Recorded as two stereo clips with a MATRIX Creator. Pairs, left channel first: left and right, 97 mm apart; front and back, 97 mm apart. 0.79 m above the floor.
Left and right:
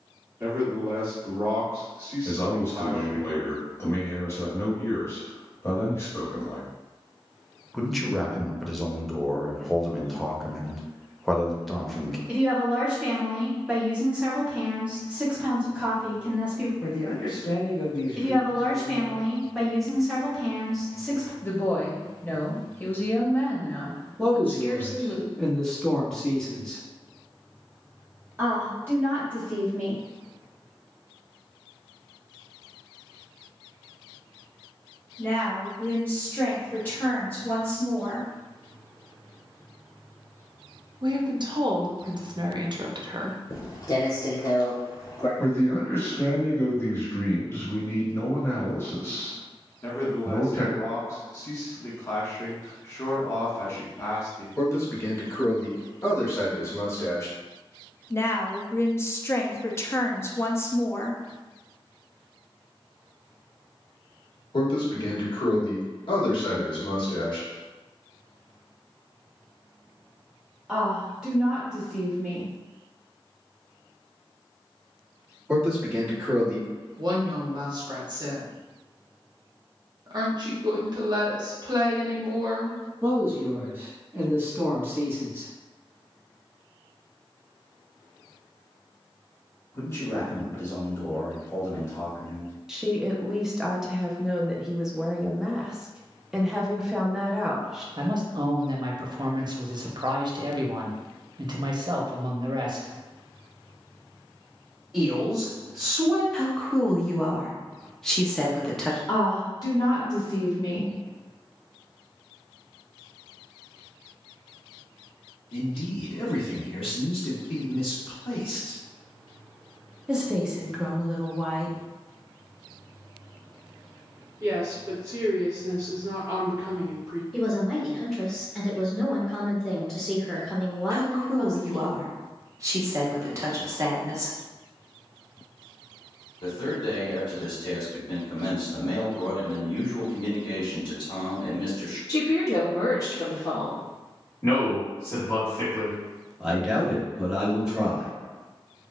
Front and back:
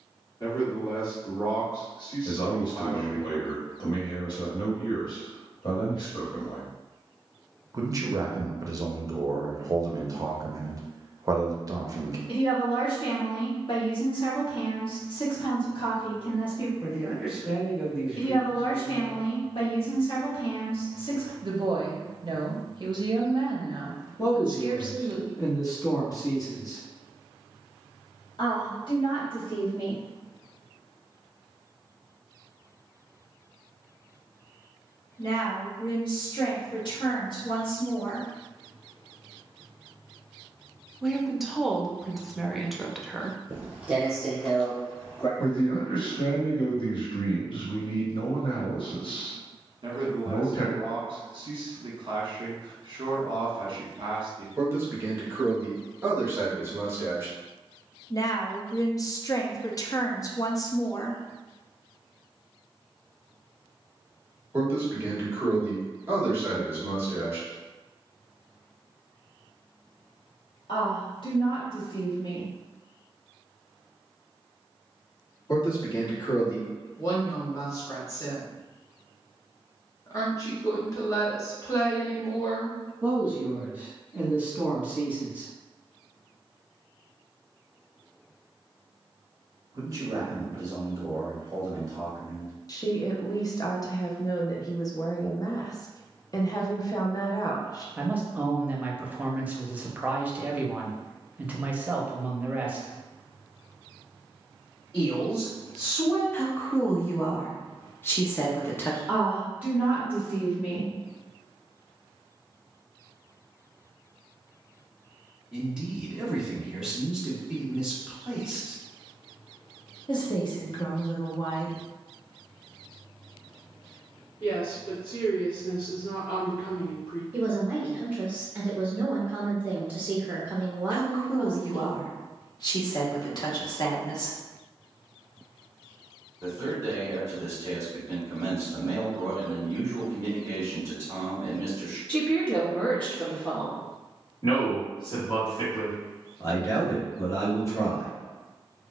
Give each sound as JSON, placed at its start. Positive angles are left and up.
{"t": 0.4, "sound": "a man speaking", "azimuth_deg": -30, "distance_m": 1.5}
{"t": 2.2, "sound": "a man speaking", "azimuth_deg": 30, "distance_m": 1.3}
{"t": 7.7, "sound": "a man speaking", "azimuth_deg": 175, "distance_m": 0.5}
{"t": 12.3, "sound": "a woman speaking", "azimuth_deg": -15, "distance_m": 1.3}
{"t": 16.8, "sound": "a man speaking", "azimuth_deg": 100, "distance_m": 1.3}
{"t": 18.1, "sound": "a woman speaking", "azimuth_deg": 0, "distance_m": 1.4}
{"t": 21.4, "sound": "a woman speaking", "azimuth_deg": 155, "distance_m": 0.7}
{"t": 24.2, "sound": "a man speaking", "azimuth_deg": 10, "distance_m": 1.1}
{"t": 28.4, "sound": "a woman speaking", "azimuth_deg": -25, "distance_m": 1.6}
{"t": 35.2, "sound": "a woman speaking", "azimuth_deg": 20, "distance_m": 1.2}
{"t": 41.0, "sound": "a woman speaking", "azimuth_deg": -95, "distance_m": 0.5}
{"t": 43.5, "sound": "footsteps", "azimuth_deg": 120, "distance_m": 1.1}
{"t": 45.4, "sound": "a man speaking", "azimuth_deg": 25, "distance_m": 1.2}
{"t": 49.8, "sound": "a man speaking", "azimuth_deg": 145, "distance_m": 1.2}
{"t": 54.6, "sound": "a man speaking", "azimuth_deg": 130, "distance_m": 0.9}
{"t": 58.1, "sound": "a woman speaking", "azimuth_deg": 40, "distance_m": 0.5}
{"t": 64.5, "sound": "a man speaking", "azimuth_deg": 115, "distance_m": 1.4}
{"t": 70.7, "sound": "a woman speaking", "azimuth_deg": -10, "distance_m": 1.8}
{"t": 75.5, "sound": "a man speaking", "azimuth_deg": -25, "distance_m": 1.5}
{"t": 77.0, "sound": "a woman speaking", "azimuth_deg": -50, "distance_m": 1.0}
{"t": 83.0, "sound": "a man speaking", "azimuth_deg": -130, "distance_m": 1.0}
{"t": 89.7, "sound": "a man speaking", "azimuth_deg": 135, "distance_m": 1.8}
{"t": 92.7, "sound": "a woman speaking", "azimuth_deg": -10, "distance_m": 0.6}
{"t": 98.0, "sound": "a man speaking", "azimuth_deg": -115, "distance_m": 0.6}
{"t": 104.9, "sound": "a woman speaking", "azimuth_deg": -15, "distance_m": 1.8}
{"t": 106.3, "sound": "a woman speaking", "azimuth_deg": 15, "distance_m": 0.5}
{"t": 109.1, "sound": "a woman speaking", "azimuth_deg": 110, "distance_m": 1.4}
{"t": 115.5, "sound": "a man speaking", "azimuth_deg": 100, "distance_m": 1.3}
{"t": 120.1, "sound": "a woman speaking", "azimuth_deg": -10, "distance_m": 0.8}
{"t": 124.4, "sound": "a woman speaking", "azimuth_deg": -30, "distance_m": 1.8}
{"t": 127.3, "sound": "a woman speaking", "azimuth_deg": 170, "distance_m": 0.6}
{"t": 130.9, "sound": "a woman speaking", "azimuth_deg": -40, "distance_m": 0.9}
{"t": 136.4, "sound": "a man speaking", "azimuth_deg": 120, "distance_m": 1.4}
{"t": 142.1, "sound": "a woman speaking", "azimuth_deg": 70, "distance_m": 1.1}
{"t": 144.4, "sound": "a man speaking", "azimuth_deg": 30, "distance_m": 1.1}
{"t": 146.4, "sound": "a man speaking", "azimuth_deg": -15, "distance_m": 0.9}